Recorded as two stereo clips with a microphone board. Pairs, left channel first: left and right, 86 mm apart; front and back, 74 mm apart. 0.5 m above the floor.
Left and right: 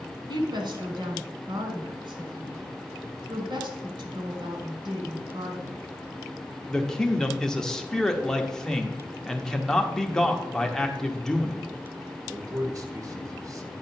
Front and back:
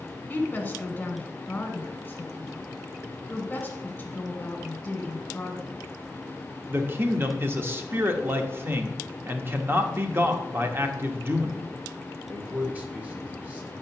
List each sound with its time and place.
0.3 s a woman speaking: 65° right, 2.0 m
6.7 s a man speaking: 165° left, 1.0 m
12.3 s a man speaking: 125° right, 1.7 m